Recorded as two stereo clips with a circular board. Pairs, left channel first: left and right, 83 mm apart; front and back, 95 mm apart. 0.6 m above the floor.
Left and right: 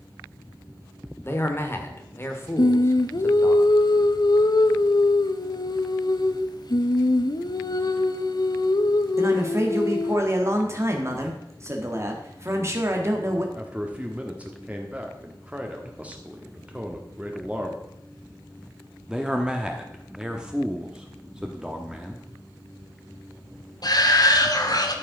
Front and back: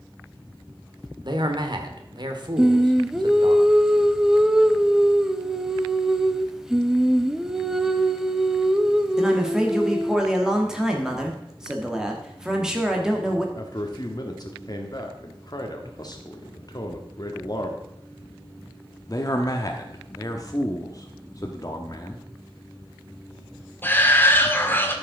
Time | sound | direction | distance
1.2 | a man speaking | 150° left | 1.6 m
2.6 | singing | 95° left | 0.6 m
9.2 | a man speaking | 100° right | 1.5 m
13.6 | a man speaking | 20° right | 1.2 m
19.1 | a man speaking | 15° right | 1.0 m
23.8 | a shout | 65° left | 1.6 m